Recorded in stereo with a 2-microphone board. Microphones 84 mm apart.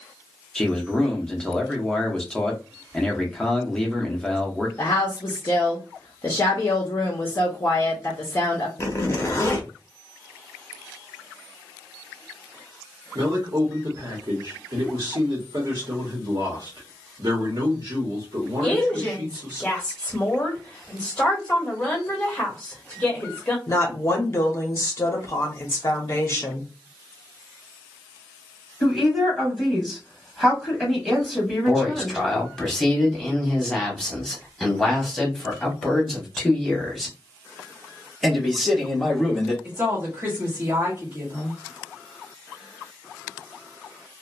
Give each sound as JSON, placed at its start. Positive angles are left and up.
{"t": 0.6, "sound": "a man speaking", "side_deg": 10, "distance_m": 0.8}
{"t": 4.8, "sound": "a woman speaking", "side_deg": 30, "distance_m": 0.7}
{"t": 8.8, "sound": "a zipper", "side_deg": 35, "distance_m": 0.8}
{"t": 13.2, "sound": "a man speaking", "side_deg": -50, "distance_m": 1.1}
{"t": 18.6, "sound": "a woman speaking", "side_deg": 15, "distance_m": 1.4}
{"t": 23.7, "sound": "a woman speaking", "side_deg": 35, "distance_m": 0.9}
{"t": 28.8, "sound": "a woman speaking", "side_deg": -5, "distance_m": 1.0}
{"t": 31.7, "sound": "a man speaking", "side_deg": 5, "distance_m": 0.9}
{"t": 38.2, "sound": "a man speaking", "side_deg": 0, "distance_m": 1.1}
{"t": 39.6, "sound": "a woman speaking", "side_deg": -20, "distance_m": 1.4}